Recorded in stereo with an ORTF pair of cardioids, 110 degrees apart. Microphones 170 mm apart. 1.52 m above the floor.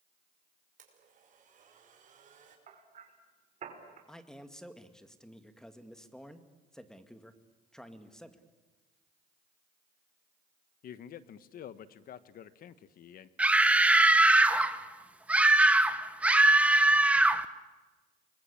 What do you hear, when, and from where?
0.8 s a blender: 50° right, 5.5 m
2.7 s hammering: 45° right, 4.5 m
4.1 s a man speaking: 5° left, 2 m
10.8 s a man speaking: 60° left, 1.4 m
13.4 s a scream: 5° right, 1.3 m